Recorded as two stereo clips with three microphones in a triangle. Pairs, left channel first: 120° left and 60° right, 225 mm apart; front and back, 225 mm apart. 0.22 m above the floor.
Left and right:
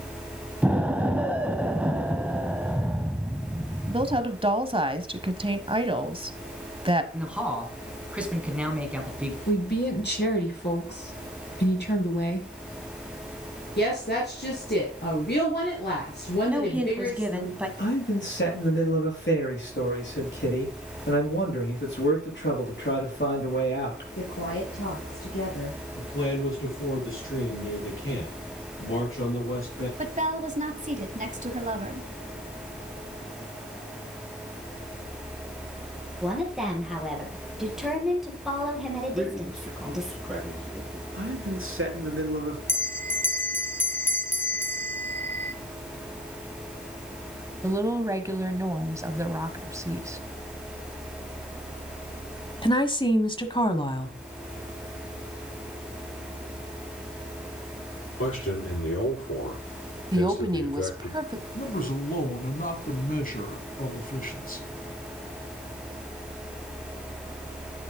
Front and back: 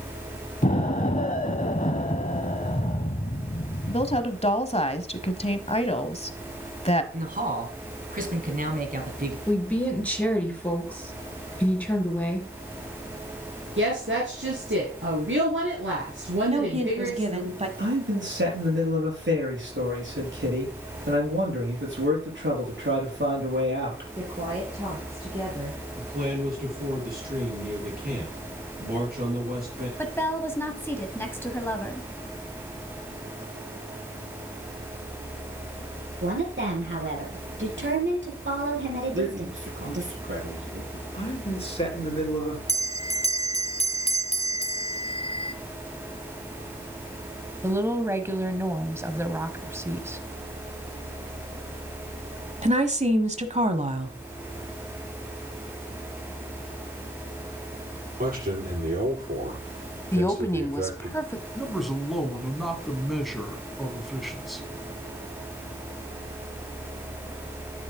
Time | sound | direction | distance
0.6 | an explosion | 20° left | 0.8 m
3.9 | a woman speaking | 25° right | 1.1 m
7.1 | a man speaking | 145° right | 2.5 m
9.5 | a woman speaking | 85° left | 4 m
13.8 | a woman speaking | 155° left | 3.5 m
16.5 | a woman speaking | 140° right | 1.7 m
17.8 | a man speaking | 150° left | 6.5 m
24.1 | a woman speaking | 115° left | 3.5 m
26.0 | a man speaking | 135° left | 5.5 m
30.0 | a woman speaking | 70° right | 1.2 m
36.2 | a woman speaking | 150° right | 4.5 m
39.1 | a man speaking | 150° right | 5 m
41.1 | a man speaking | 60° right | 3.5 m
42.7 | a bell | 45° left | 1.0 m
47.6 | a woman speaking | 115° right | 1.0 m
52.6 | a woman speaking | 165° left | 1.2 m
58.2 | a man speaking | 130° left | 8.5 m
60.1 | a woman speaking | 55° right | 1.0 m
61.5 | a man speaking | 90° left | 2 m